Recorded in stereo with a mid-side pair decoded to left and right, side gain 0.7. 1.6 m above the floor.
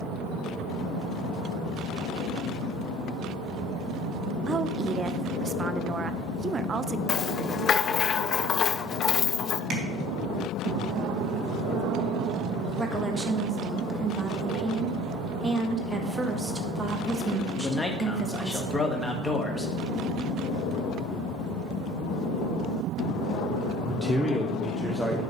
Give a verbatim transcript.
Oh, Edith, responded Nora, you are altogether... Recollections and bodily pain, and at first thought was merged. When night comes, I shall throw them outdoors. Material creatures are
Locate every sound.
4.5 s a woman speaking: 25° right, 0.7 m
7.1 s a rattle: 35° left, 0.5 m
9.7 s tapping: 45° right, 3 m
12.8 s a woman speaking: 20° right, 1.7 m
17.6 s a man speaking: 10° left, 1.9 m
23.9 s a man speaking: 5° right, 1.2 m